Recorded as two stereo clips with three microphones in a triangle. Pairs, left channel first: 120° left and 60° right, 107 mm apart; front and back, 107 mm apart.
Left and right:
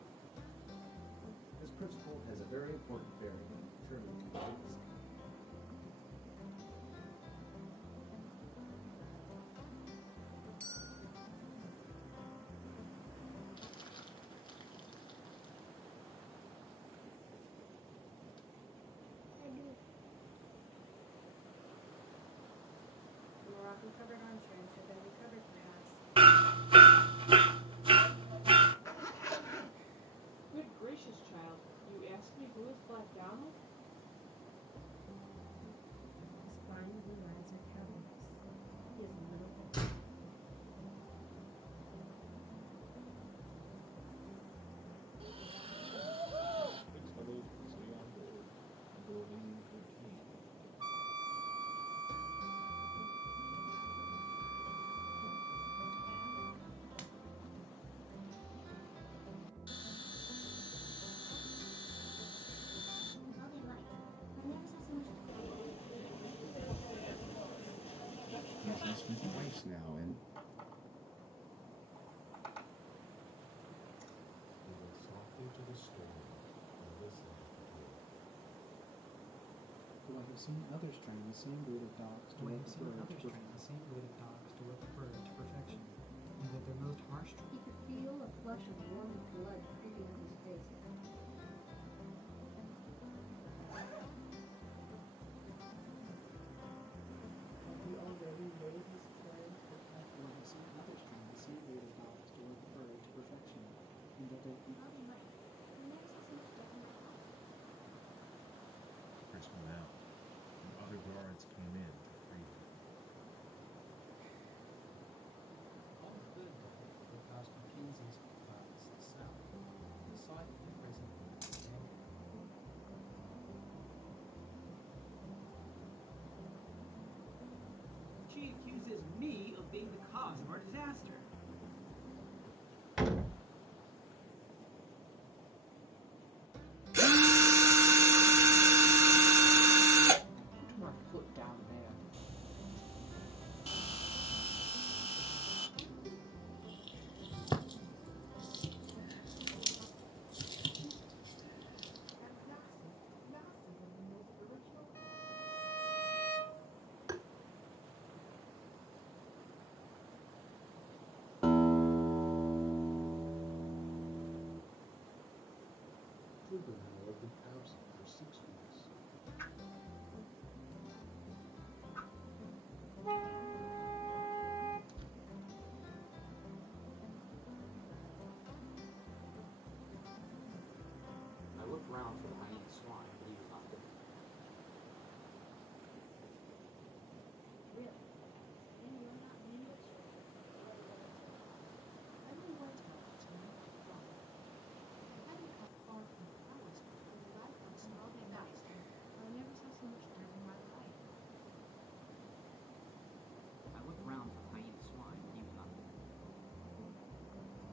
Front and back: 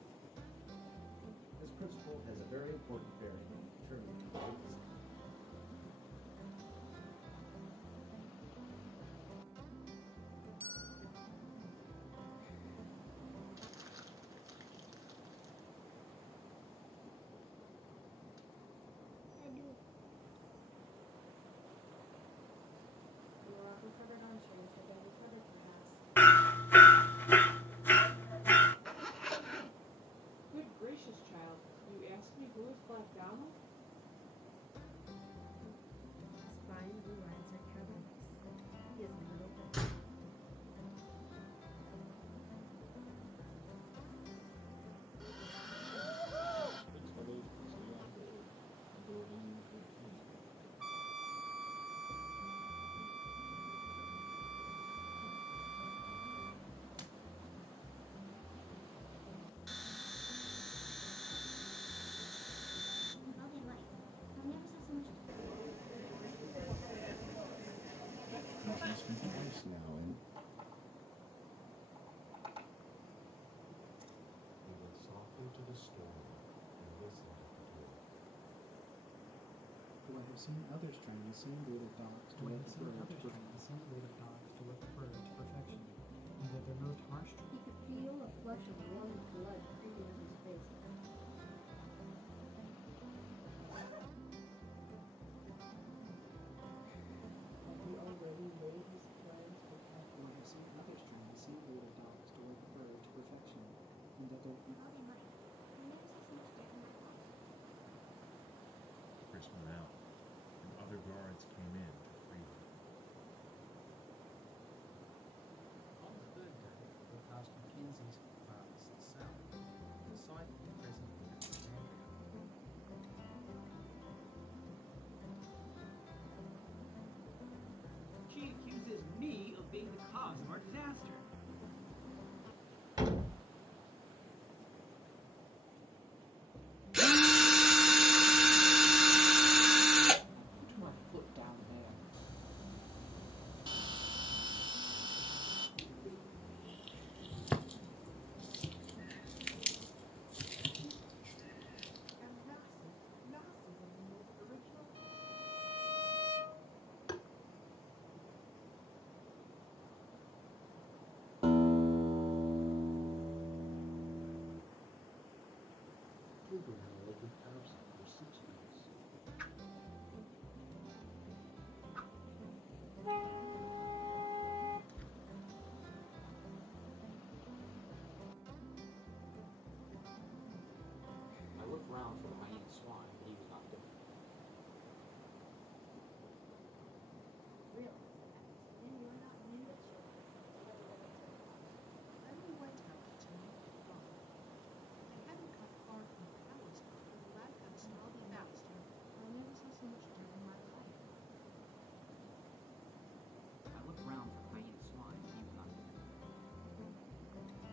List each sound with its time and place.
1.6 s a man speaking: 140° left, 2.5 m
4.3 s knocking: 135° left, 2.5 m
10.6 s a bell: 165° right, 3.5 m
13.6 s crumpling: 135° left, 1.3 m
19.1 s a child speaking: 100° right, 0.9 m
23.4 s a woman speaking: straight behind, 3 m
26.2 s hammering: 65° right, 0.5 m
28.9 s a zipper: 80° left, 0.9 m
30.5 s a woman speaking: 110° left, 3 m
36.4 s a woman speaking: 75° left, 2.5 m
39.7 s a door slam: 85° left, 1.8 m
45.2 s a splash: 90° right, 0.9 m
46.9 s a man speaking: 160° right, 3.5 m
50.8 s a trumpet: 95° right, 0.6 m
57.0 s a pop: 140° right, 1.4 m
59.7 s a bell: 90° left, 0.5 m
63.2 s a woman speaking: 75° left, 2 m
65.3 s frying: 115° left, 0.8 m
68.6 s a man speaking: 160° right, 3 m
70.3 s a running tap: 150° left, 4.5 m
74.6 s a man speaking: 155° left, 4 m
80.1 s a man speaking: 150° left, 2.5 m
82.4 s a man speaking: 10° left, 1.0 m
87.5 s a woman speaking: 160° right, 1.7 m
93.5 s a zipper: 150° left, 4.5 m
97.7 s a woman speaking: straight behind, 3.5 m
100.2 s a man speaking: 165° left, 3 m
104.7 s a woman speaking: 155° left, 2 m
109.3 s a man speaking: 75° left, 1.9 m
116.0 s a man speaking: 100° left, 1.8 m
121.4 s a camera shutter: 170° right, 3 m
128.3 s a man speaking: 115° right, 1.8 m
133.0 s a door slam: 145° right, 1.6 m
136.9 s a drill: 100° right, 0.7 m
140.3 s a woman speaking: 175° left, 2.5 m
142.1 s a hiss: 45° right, 0.9 m
143.7 s a bell: 135° left, 0.6 m
145.8 s crushing: 80° left, 1.0 m
152.2 s a woman speaking: 90° left, 2.5 m
154.9 s a violin: 175° right, 1.4 m
157.1 s tapping: 20° right, 0.6 m
161.4 s a guitar: 160° right, 1.3 m
166.4 s a man speaking: 115° left, 1.7 m
169.4 s a whoosh: 125° left, 1.3 m
173.0 s a flute: 155° left, 2 m
174.9 s tearing paper: 70° right, 0.6 m
181.6 s a man speaking: 170° left, 3.5 m
187.7 s a woman speaking: 120° left, 3 m
192.2 s a woman speaking: 95° right, 1.5 m
197.8 s a woman speaking: 170° right, 1.6 m
203.7 s a man speaking: 170° left, 1.1 m